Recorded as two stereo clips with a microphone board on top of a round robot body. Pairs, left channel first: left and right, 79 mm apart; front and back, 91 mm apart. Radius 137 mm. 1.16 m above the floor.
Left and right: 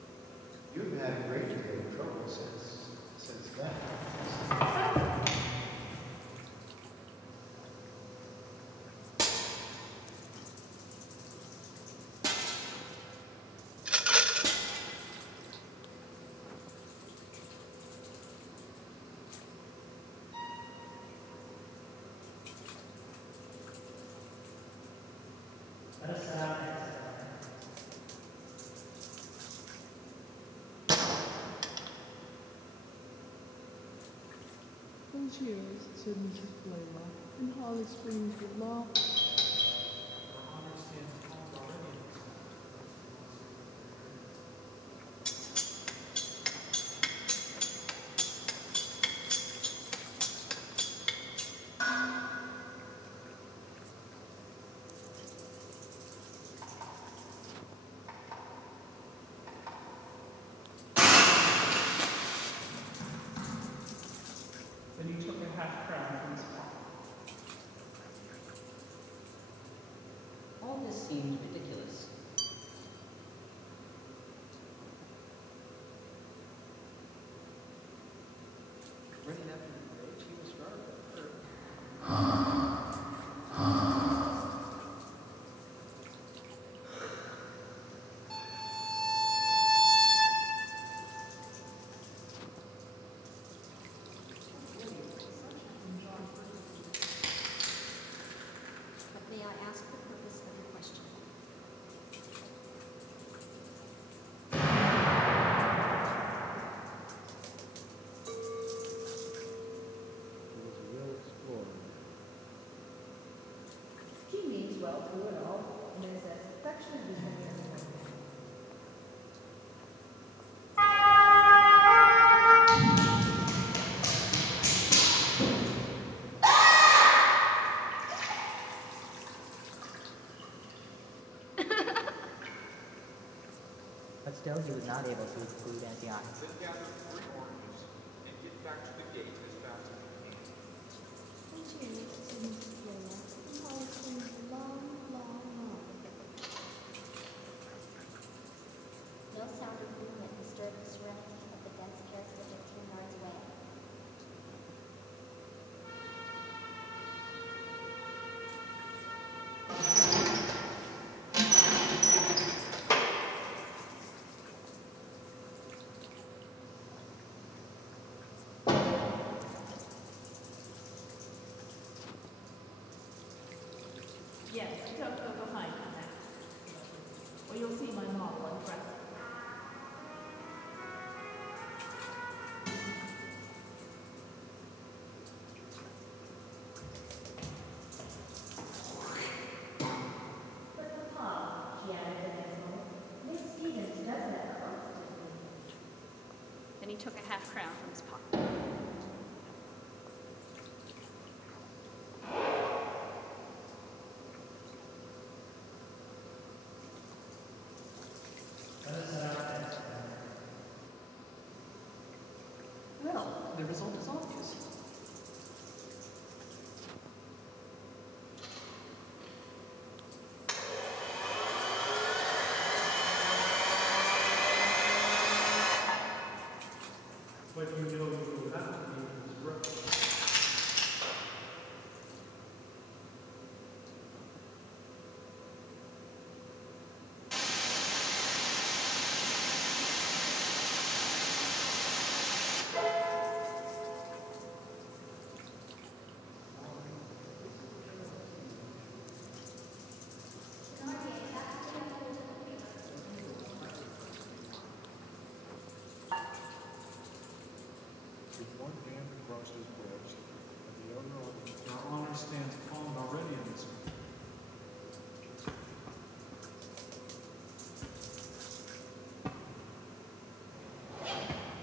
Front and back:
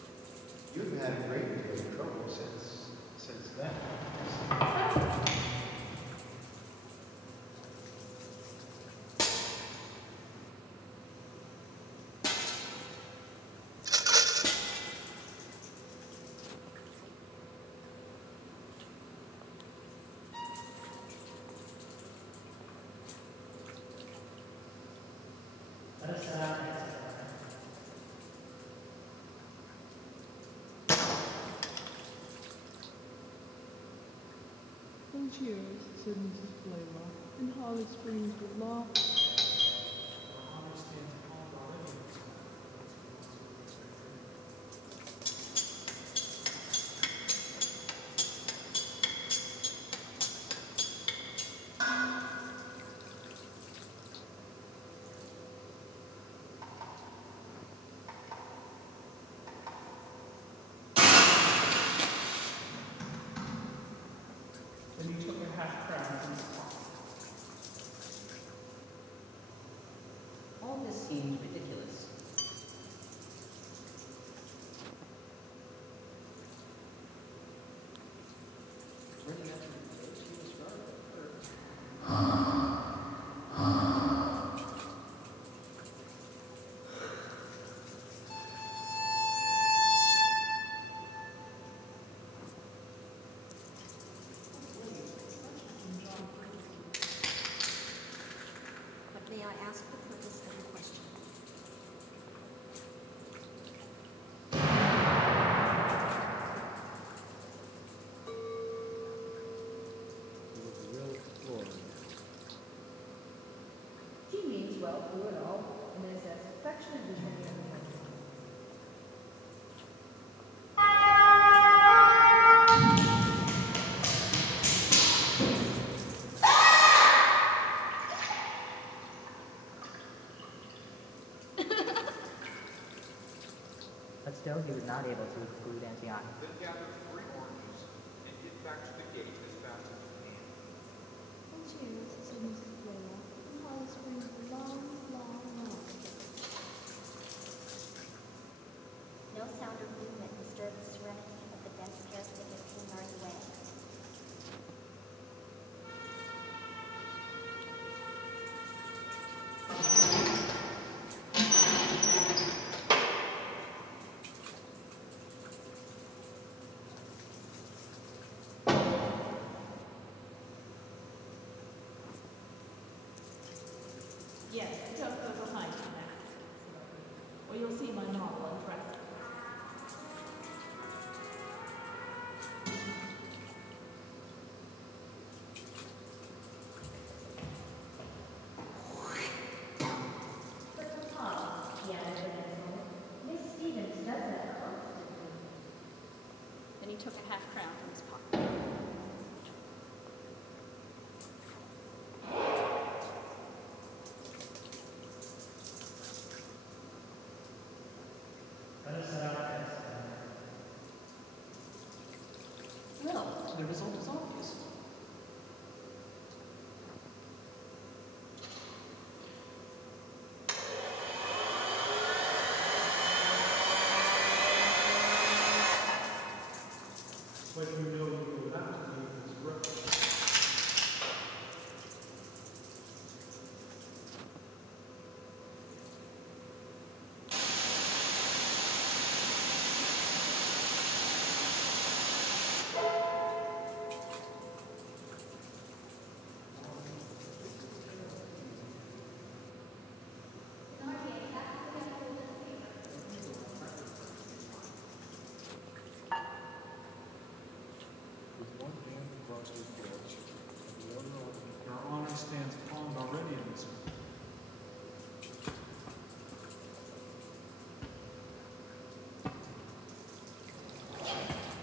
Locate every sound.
0.7 s a man speaking: 145° right, 4.5 m; by 4.7 s 50° right, 4.5 m
3.7 s a squeak: 35° left, 2.5 m
9.2 s breaking glass: 50° right, 0.8 m
13.8 s a rattle: 160° right, 0.5 m
20.3 s a violin: 70° right, 1.4 m
26.0 s a man speaking: 140° left, 5.5 m
30.9 s a gunshot: 60° right, 0.9 m
35.1 s a woman speaking: 60° left, 0.8 m
39.0 s a doorbell: 90° left, 2 m
40.3 s a man speaking: 160° right, 4 m
45.2 s scissors: 10° left, 1.2 m
51.8 s dishes clattering: 140° left, 6 m
56.6 s an alarm clock: 140° right, 3.5 m
61.0 s a hiss: 160° right, 0.9 m
62.6 s typing on a keyboard: 85° left, 5.5 m
65.0 s a woman speaking: 140° right, 4.5 m
70.6 s a man speaking: 60° left, 2 m
72.4 s a bell: 70° right, 0.6 m
79.2 s a man speaking: 20° right, 1.8 m
81.4 s breathing: 20° right, 3.5 m
86.8 s a cough: straight ahead, 6 m
88.3 s a violin: 5° left, 1.4 m
94.5 s a woman speaking: 40° right, 4.5 m
96.9 s crushing: 80° right, 1.5 m
99.1 s a woman speaking: 120° left, 1.3 m
104.5 s an explosion: 160° left, 5.5 m
108.3 s a clink: 70° right, 0.9 m
110.5 s a man speaking: 115° right, 0.6 m
114.3 s a woman speaking: 120° right, 1.7 m
117.1 s a guitar: 40° left, 1.0 m
120.8 s a siren: 30° left, 5.5 m; by 122.6 s 20° left, 7 m
122.7 s running footsteps: 70° left, 3 m; by 125.8 s 50° left, 4 m
126.4 s a scream: 55° right, 4.5 m
127.9 s a splash: 150° right, 1.8 m
131.6 s laughter: 15° left, 0.7 m
134.2 s a man speaking: 60° right, 0.7 m
136.4 s a man speaking: 50° right, 2 m
141.5 s a woman speaking: 50° right, 0.9 m
146.4 s cutlery clinking: 175° right, 2 m
149.3 s a woman speaking: 75° left, 1.6 m
155.8 s a trumpet: 50° left, 5 m
159.7 s dishes clattering: 45° right, 0.9 m
162.9 s a clap: 140° left, 1.3 m
168.7 s a door slam: 90° left, 3 m
174.5 s a woman speaking: 150° left, 1.6 m
179.1 s a trumpet: straight ahead, 4.5 m
182.7 s a guitar: 170° left, 5.5 m
186.8 s footsteps: 70° left, 3 m; by 188.7 s 30° left, 3.5 m
188.8 s throat clearing: 90° left, 2 m
190.8 s a woman speaking: 60° right, 6.5 m
196.8 s a woman speaking: 10° left, 0.9 m
198.3 s hammering: 80° right, 3 m
202.2 s a zipper: 165° left, 5.5 m
208.8 s a man speaking: 75° left, 4.5 m
213.0 s a woman speaking: 40° left, 2.5 m
218.4 s cutlery clinking: 175° right, 4.5 m
220.5 s a blender: 165° left, 1.4 m
225.9 s dishes clattering: 25° left, 0.6 m
227.5 s a woman speaking: 160° left, 4.5 m
229.6 s crumpling: 125° left, 1.7 m
231.0 s a clap: 70° right, 5 m
237.3 s a hiss: 175° left, 1.4 m
242.7 s a piano: 10° right, 3 m
246.5 s a man speaking: 20° right, 4.5 m
250.7 s a woman speaking: 135° left, 3.5 m
252.8 s a man speaking: 65° left, 1.7 m
256.1 s dishes clattering: 85° right, 1.1 m
258.4 s a man speaking: 35° left, 1.3 m
261.6 s a man speaking: 130° left, 1.7 m
263.9 s a thud: 60° right, 0.5 m
270.5 s a zipper: 155° right, 3 m